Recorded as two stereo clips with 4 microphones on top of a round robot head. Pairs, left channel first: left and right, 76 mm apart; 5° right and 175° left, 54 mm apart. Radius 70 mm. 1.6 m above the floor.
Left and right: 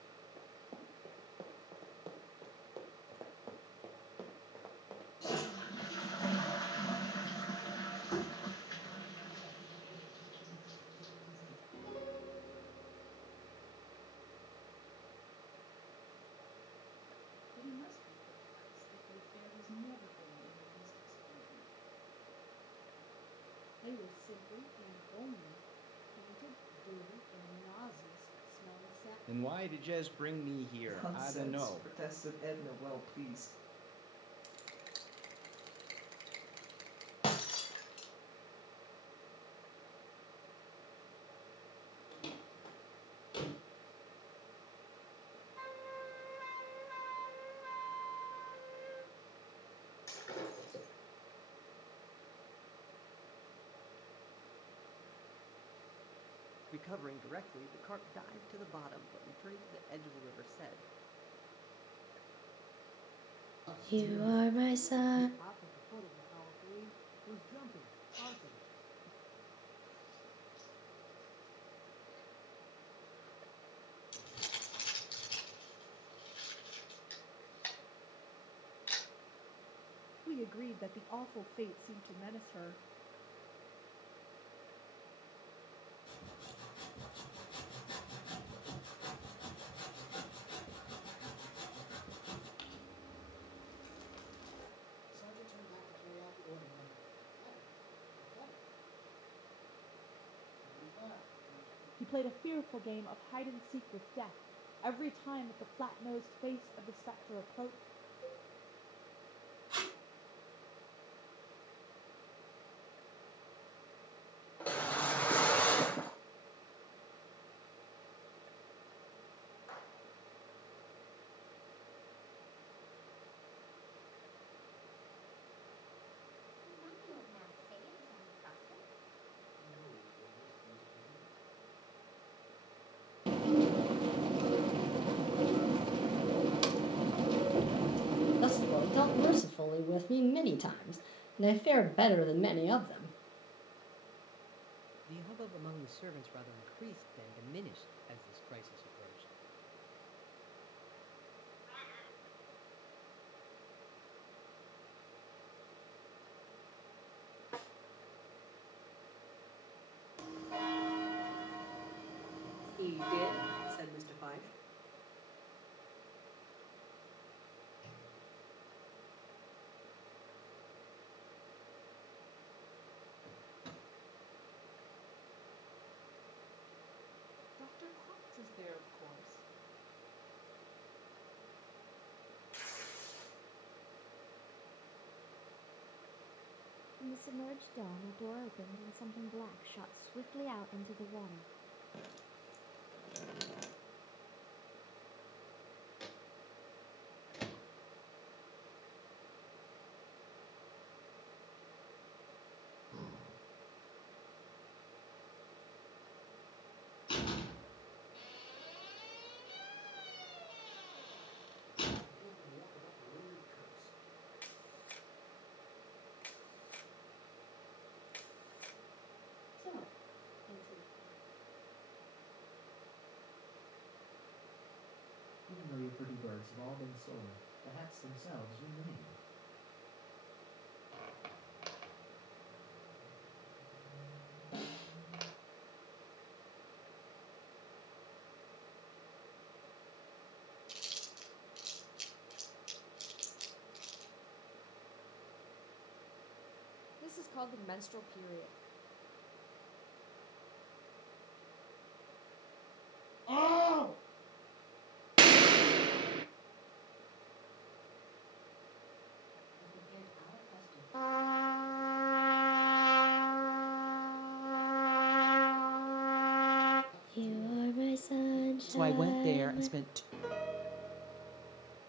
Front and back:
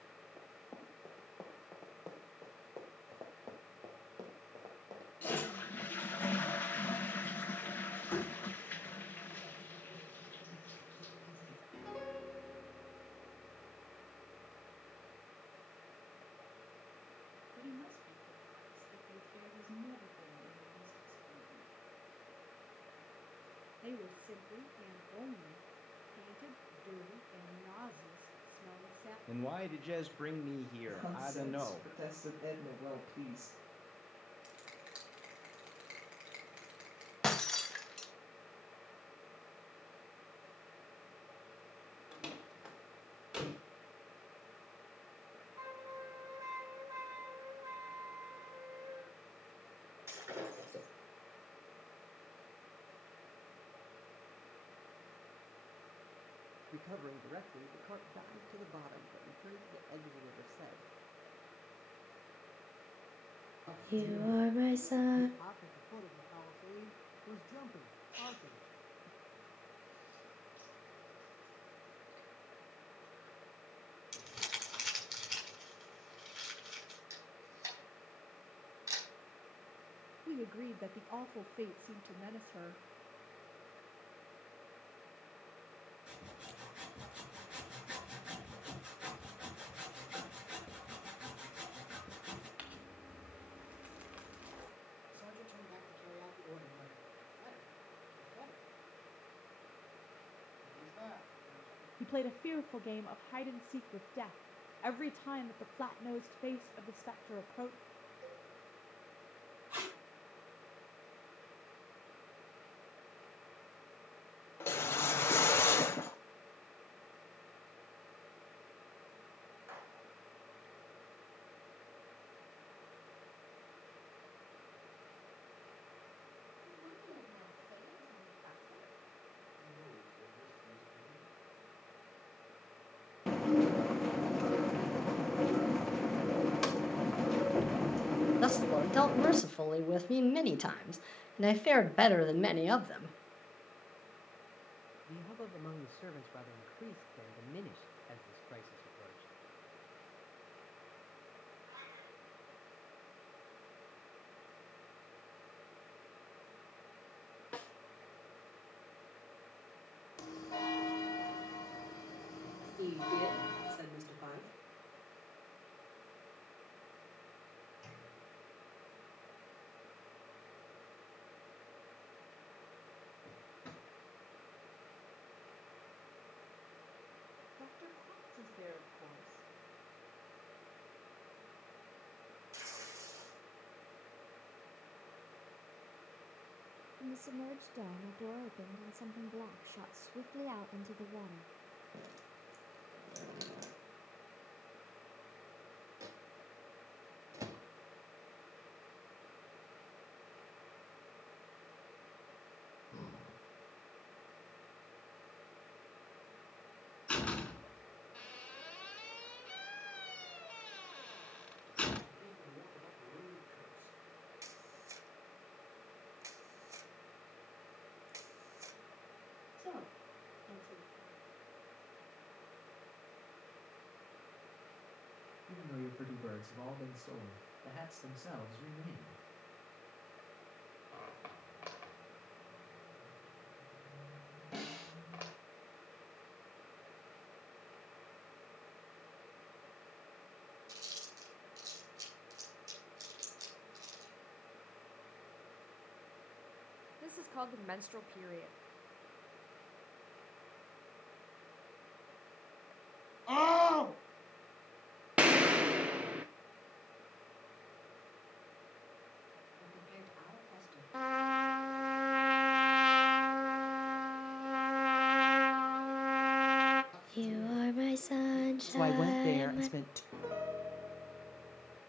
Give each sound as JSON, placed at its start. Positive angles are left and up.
{"t": 0.4, "sound": "running footsteps", "azimuth_deg": -75, "distance_m": 3.0}
{"t": 5.2, "sound": "a toilet flushing", "azimuth_deg": 35, "distance_m": 0.8}
{"t": 11.7, "sound": "a piano", "azimuth_deg": 85, "distance_m": 2.5}
{"t": 17.6, "sound": "a woman speaking", "azimuth_deg": 125, "distance_m": 2.5}
{"t": 23.8, "sound": "a woman speaking", "azimuth_deg": 115, "distance_m": 1.2}
{"t": 29.3, "sound": "a man speaking", "azimuth_deg": -100, "distance_m": 1.1}
{"t": 30.9, "sound": "a woman speaking", "azimuth_deg": -140, "distance_m": 3.0}
{"t": 34.4, "sound": "a finger snap", "azimuth_deg": -110, "distance_m": 3.5}
{"t": 37.2, "sound": "breaking glass", "azimuth_deg": 75, "distance_m": 1.3}
{"t": 42.1, "sound": "a door slam", "azimuth_deg": 100, "distance_m": 4.0}
{"t": 45.6, "sound": "a flute", "azimuth_deg": -170, "distance_m": 3.5}
{"t": 50.1, "sound": "breaking glass", "azimuth_deg": 140, "distance_m": 7.0}
{"t": 56.7, "sound": "a man speaking", "azimuth_deg": 180, "distance_m": 1.1}
{"t": 63.7, "sound": "singing", "azimuth_deg": -130, "distance_m": 1.2}
{"t": 65.4, "sound": "a man speaking", "azimuth_deg": 25, "distance_m": 0.8}
{"t": 68.1, "sound": "a splash", "azimuth_deg": 120, "distance_m": 6.5}
{"t": 74.1, "sound": "crumpling", "azimuth_deg": 95, "distance_m": 7.0}
{"t": 77.1, "sound": "a camera shutter", "azimuth_deg": 155, "distance_m": 4.0}
{"t": 80.3, "sound": "a woman speaking", "azimuth_deg": 145, "distance_m": 0.6}
{"t": 86.1, "sound": "sawing", "azimuth_deg": 105, "distance_m": 6.0}
{"t": 92.6, "sound": "crumpling", "azimuth_deg": 115, "distance_m": 3.0}
{"t": 95.1, "sound": "a man speaking", "azimuth_deg": 115, "distance_m": 4.0}
{"t": 100.6, "sound": "a man speaking", "azimuth_deg": 85, "distance_m": 5.5}
{"t": 102.0, "sound": "a woman speaking", "azimuth_deg": 40, "distance_m": 0.5}
{"t": 108.2, "sound": "a cowbell", "azimuth_deg": 155, "distance_m": 2.5}
{"t": 109.7, "sound": "tape being pulled", "azimuth_deg": -115, "distance_m": 3.5}
{"t": 114.6, "sound": "a whoosh", "azimuth_deg": 15, "distance_m": 0.6}
{"t": 119.7, "sound": "a gunshot", "azimuth_deg": 135, "distance_m": 5.0}
{"t": 126.6, "sound": "a woman speaking", "azimuth_deg": -170, "distance_m": 5.5}
{"t": 129.6, "sound": "a man speaking", "azimuth_deg": 110, "distance_m": 6.0}
{"t": 133.3, "sound": "dishes clattering", "azimuth_deg": -90, "distance_m": 0.7}
{"t": 138.4, "sound": "a man speaking", "azimuth_deg": 70, "distance_m": 1.5}
{"t": 145.1, "sound": "a man speaking", "azimuth_deg": -75, "distance_m": 0.7}
{"t": 151.7, "sound": "a cat meowing", "azimuth_deg": 160, "distance_m": 4.0}
{"t": 157.5, "sound": "a snare drum", "azimuth_deg": 30, "distance_m": 0.8}
{"t": 160.2, "sound": "a bell", "azimuth_deg": -25, "distance_m": 1.4}
{"t": 162.8, "sound": "a woman speaking", "azimuth_deg": -150, "distance_m": 5.0}
{"t": 167.8, "sound": "a clunk", "azimuth_deg": 90, "distance_m": 5.0}
{"t": 173.2, "sound": "a drawer", "azimuth_deg": -75, "distance_m": 2.5}
{"t": 177.6, "sound": "a woman speaking", "azimuth_deg": -125, "distance_m": 2.5}
{"t": 182.5, "sound": "tearing paper", "azimuth_deg": 155, "distance_m": 3.0}
{"t": 187.0, "sound": "a woman speaking", "azimuth_deg": 150, "distance_m": 0.6}
{"t": 191.9, "sound": "dripping", "azimuth_deg": -175, "distance_m": 1.7}
{"t": 196.0, "sound": "a microwave", "azimuth_deg": 175, "distance_m": 0.9}
{"t": 202.9, "sound": "breathing", "azimuth_deg": -45, "distance_m": 1.9}
{"t": 207.1, "sound": "a door slam", "azimuth_deg": 65, "distance_m": 3.0}
{"t": 212.1, "sound": "a man speaking", "azimuth_deg": 120, "distance_m": 6.5}
{"t": 214.4, "sound": "a camera shutter", "azimuth_deg": 155, "distance_m": 0.9}
{"t": 219.6, "sound": "a woman speaking", "azimuth_deg": 105, "distance_m": 7.0}
{"t": 225.5, "sound": "a man speaking", "azimuth_deg": 90, "distance_m": 3.0}
{"t": 230.9, "sound": "a squeak", "azimuth_deg": -115, "distance_m": 2.0}
{"t": 234.5, "sound": "a snare drum", "azimuth_deg": 90, "distance_m": 7.5}
{"t": 240.7, "sound": "chewing", "azimuth_deg": -175, "distance_m": 3.5}
{"t": 247.0, "sound": "a woman speaking", "azimuth_deg": 115, "distance_m": 0.9}
{"t": 253.3, "sound": "a scream", "azimuth_deg": 75, "distance_m": 4.0}
{"t": 255.2, "sound": "an explosion", "azimuth_deg": -110, "distance_m": 0.7}
{"t": 259.6, "sound": "a woman speaking", "azimuth_deg": 95, "distance_m": 4.5}
{"t": 260.9, "sound": "a trumpet", "azimuth_deg": 100, "distance_m": 0.7}
{"t": 266.9, "sound": "singing", "azimuth_deg": 75, "distance_m": 0.5}
{"t": 268.7, "sound": "a woman speaking", "azimuth_deg": -50, "distance_m": 0.7}
{"t": 270.1, "sound": "a piano", "azimuth_deg": -165, "distance_m": 0.8}